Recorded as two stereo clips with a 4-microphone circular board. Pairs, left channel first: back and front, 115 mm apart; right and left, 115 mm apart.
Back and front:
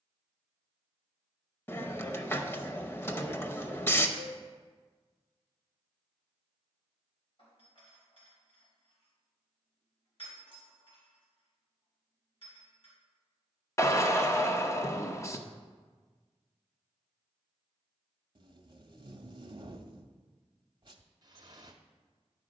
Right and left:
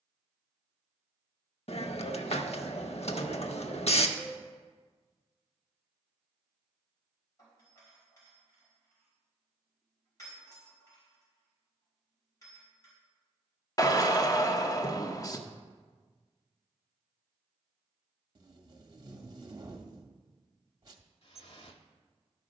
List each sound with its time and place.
1.7 s a hiss: 110° right, 0.6 m
4.2 s a cowbell: 160° right, 3 m
7.4 s a doorbell: 150° right, 3.5 m
13.8 s a drill: 130° right, 0.6 m
18.4 s tape being pulled: 40° left, 0.7 m
21.2 s dripping: 55° right, 0.8 m